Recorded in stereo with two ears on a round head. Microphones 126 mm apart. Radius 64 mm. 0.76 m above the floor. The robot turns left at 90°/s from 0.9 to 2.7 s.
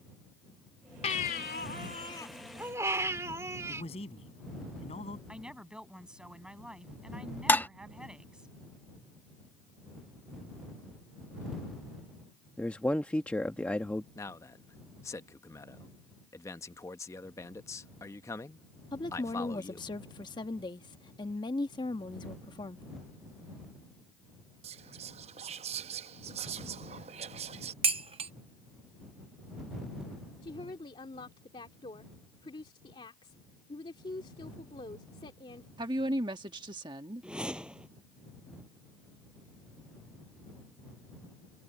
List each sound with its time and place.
1.0 s a baby crying: 130° left; by 3.8 s 20° right
3.7 s a man speaking: 45° left (ahead or behind)
5.3 s a woman speaking: 5° right (ahead or behind)
7.5 s dishes clattering: 15° left (ahead or behind)
12.6 s a man speaking: 10° left (ahead or behind)
14.2 s a man speaking: 20° left (ahead or behind)
18.9 s a woman speaking: 35° left (ahead or behind)
24.6 s whispering: 45° right (ahead or behind)
27.8 s dishes clattering: 40° right (ahead or behind)
30.4 s a woman speaking: 40° left (ahead or behind)
35.8 s a woman speaking: 30° right (ahead or behind)
37.2 s a whoosh: 5° right (ahead or behind)